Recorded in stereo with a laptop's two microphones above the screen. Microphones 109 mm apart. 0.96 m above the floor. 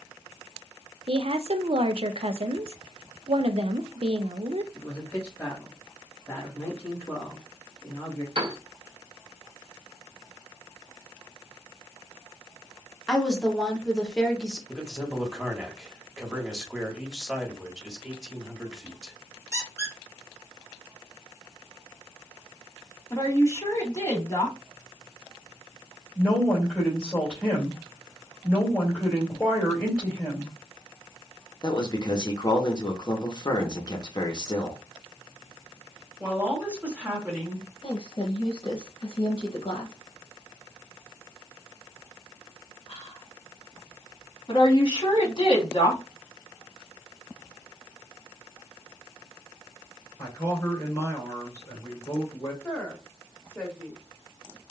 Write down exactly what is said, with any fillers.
He has some larger cousins, one of them being a little... It was a pitched battle, that of nineteen twelve, in Albuquerque. I was the one who the Fergus... Look at the Temple of Karnak, covering a square each side of which is eighteen hundred feet. But are you sure it did, Doc? No one could insult him. No one could inquire into him. That was because he crawled into a clump of ferns and kept very still. While all this was happening... Thanks, said Eustace, as he emptied the glass. But are you sure it did, Doc? I caught her in my arms, and we both wept. Sir, said he.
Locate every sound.
1.1 s a woman speaking: 60° right (ahead or behind), 0.5 m
4.7 s a man speaking: 15° left (ahead or behind), 3 m
8.3 s a piano: 55° right (ahead or behind), 1.1 m
13.1 s a woman speaking: 5° left (ahead or behind), 0.9 m
14.7 s a man speaking: centre (ahead or behind), 1.8 m
19.5 s a squeak: 30° left (ahead or behind), 2 m
23.1 s a woman speaking: 30° left (ahead or behind), 2.0 m
26.1 s a woman speaking: 15° left (ahead or behind), 2.5 m
31.6 s a man speaking: 40° left (ahead or behind), 1.1 m
36.2 s a woman speaking: 15° right (ahead or behind), 1.5 m
37.8 s a woman speaking: 45° left (ahead or behind), 1.0 m
42.9 s whispering: 60° left (ahead or behind), 1.5 m
44.5 s a woman speaking: 50° left (ahead or behind), 2 m
50.2 s a man speaking: 30° left (ahead or behind), 3.5 m
52.6 s a woman speaking: 10° left (ahead or behind), 2 m